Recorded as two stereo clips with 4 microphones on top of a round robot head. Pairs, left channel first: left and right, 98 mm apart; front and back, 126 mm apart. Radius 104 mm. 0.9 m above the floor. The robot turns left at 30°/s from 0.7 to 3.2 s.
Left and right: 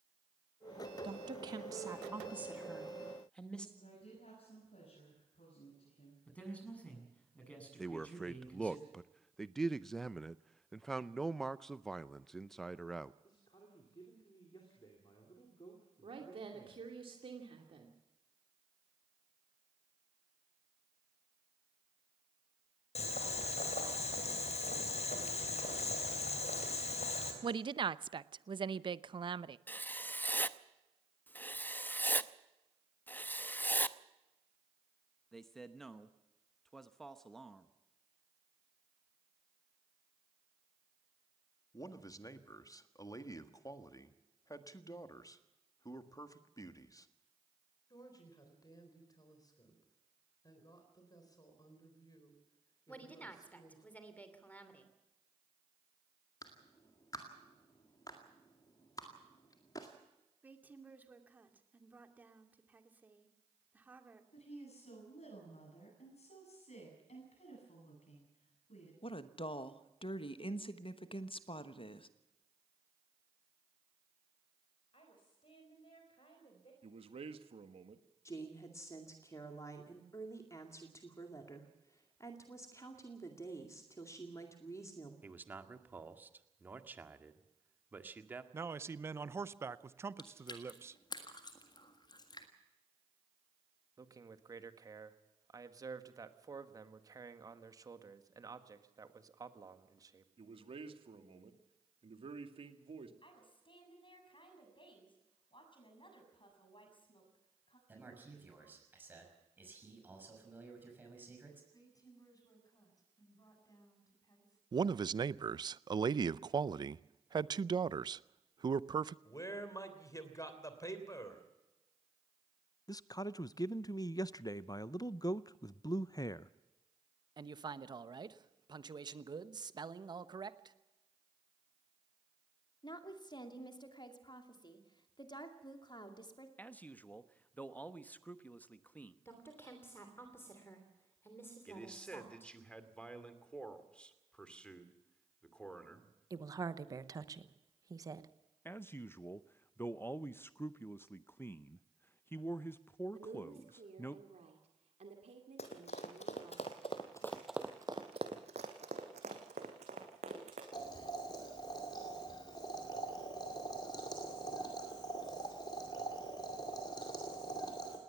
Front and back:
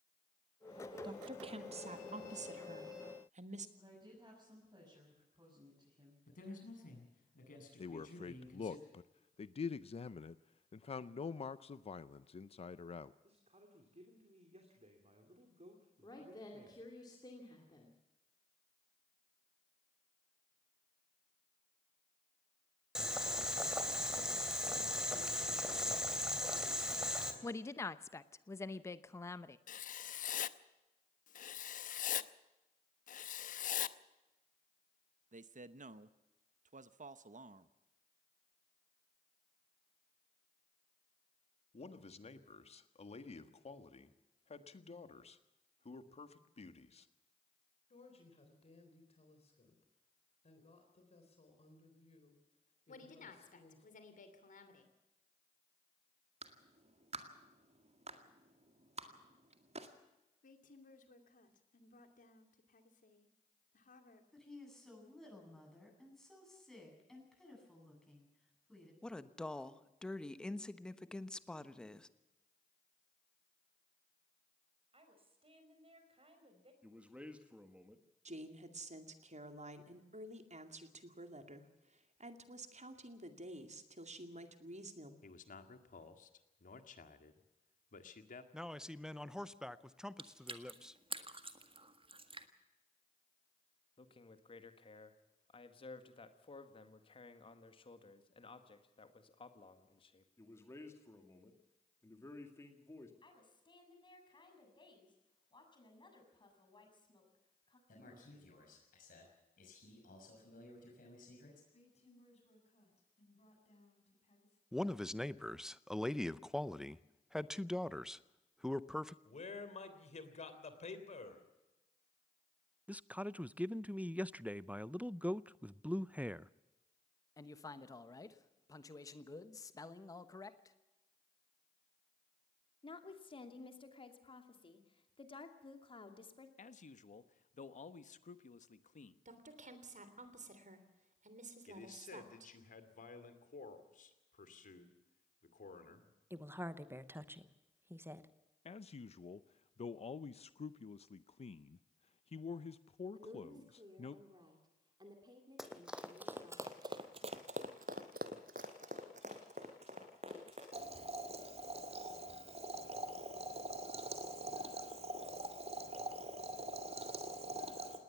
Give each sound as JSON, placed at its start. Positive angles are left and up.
{"t": 1.0, "sound": "a woman speaking", "azimuth_deg": -125, "distance_m": 1.8}
{"t": 3.8, "sound": "a woman speaking", "azimuth_deg": 120, "distance_m": 7.0}
{"t": 6.3, "sound": "a man speaking", "azimuth_deg": 10, "distance_m": 7.5}
{"t": 7.8, "sound": "a man speaking", "azimuth_deg": 5, "distance_m": 0.6}
{"t": 13.2, "sound": "a man speaking", "azimuth_deg": 145, "distance_m": 3.0}
{"t": 16.0, "sound": "a woman speaking", "azimuth_deg": -65, "distance_m": 2.5}
{"t": 22.9, "sound": "boiling", "azimuth_deg": 95, "distance_m": 3.0}
{"t": 27.4, "sound": "a woman speaking", "azimuth_deg": -65, "distance_m": 0.8}
{"t": 29.7, "sound": "writing", "azimuth_deg": 15, "distance_m": 0.8}
{"t": 35.3, "sound": "a man speaking", "azimuth_deg": 175, "distance_m": 0.8}
{"t": 41.7, "sound": "a man speaking", "azimuth_deg": 35, "distance_m": 1.7}
{"t": 47.9, "sound": "a woman speaking", "azimuth_deg": 40, "distance_m": 4.0}
{"t": 52.9, "sound": "a woman speaking", "azimuth_deg": 15, "distance_m": 2.5}
{"t": 56.4, "sound": "a clap", "azimuth_deg": 150, "distance_m": 2.0}
{"t": 60.4, "sound": "a woman speaking", "azimuth_deg": -20, "distance_m": 2.5}
{"t": 64.3, "sound": "a woman speaking", "azimuth_deg": 90, "distance_m": 10.0}
{"t": 69.0, "sound": "a woman speaking", "azimuth_deg": 85, "distance_m": 1.3}
{"t": 74.9, "sound": "a woman speaking", "azimuth_deg": 140, "distance_m": 5.5}
{"t": 76.8, "sound": "a man speaking", "azimuth_deg": -95, "distance_m": 1.6}
{"t": 78.2, "sound": "a woman speaking", "azimuth_deg": 155, "distance_m": 2.5}
{"t": 85.2, "sound": "a man speaking", "azimuth_deg": -20, "distance_m": 1.9}
{"t": 88.5, "sound": "a man speaking", "azimuth_deg": -100, "distance_m": 0.8}
{"t": 90.2, "sound": "chewing", "azimuth_deg": 140, "distance_m": 1.7}
{"t": 94.0, "sound": "a man speaking", "azimuth_deg": -40, "distance_m": 1.9}
{"t": 100.4, "sound": "a man speaking", "azimuth_deg": -70, "distance_m": 2.5}
{"t": 103.2, "sound": "a woman speaking", "azimuth_deg": 55, "distance_m": 7.0}
{"t": 107.9, "sound": "a man speaking", "azimuth_deg": -20, "distance_m": 6.5}
{"t": 111.7, "sound": "a woman speaking", "azimuth_deg": 35, "distance_m": 9.0}
{"t": 114.7, "sound": "a man speaking", "azimuth_deg": -95, "distance_m": 0.6}
{"t": 119.2, "sound": "a man speaking", "azimuth_deg": 35, "distance_m": 3.0}
{"t": 122.9, "sound": "a man speaking", "azimuth_deg": 105, "distance_m": 0.5}
{"t": 127.4, "sound": "a man speaking", "azimuth_deg": -55, "distance_m": 1.2}
{"t": 132.8, "sound": "a woman speaking", "azimuth_deg": 50, "distance_m": 2.5}
{"t": 136.6, "sound": "a man speaking", "azimuth_deg": 15, "distance_m": 1.2}
{"t": 139.2, "sound": "a woman speaking", "azimuth_deg": 160, "distance_m": 3.5}
{"t": 141.7, "sound": "a man speaking", "azimuth_deg": 10, "distance_m": 2.5}
{"t": 146.3, "sound": "a woman speaking", "azimuth_deg": -115, "distance_m": 1.1}
{"t": 148.7, "sound": "a man speaking", "azimuth_deg": 25, "distance_m": 0.6}
{"t": 153.2, "sound": "a woman speaking", "azimuth_deg": -115, "distance_m": 2.5}
{"t": 155.6, "sound": "running footsteps", "azimuth_deg": 95, "distance_m": 1.9}
{"t": 160.7, "sound": "boiling", "azimuth_deg": 145, "distance_m": 2.5}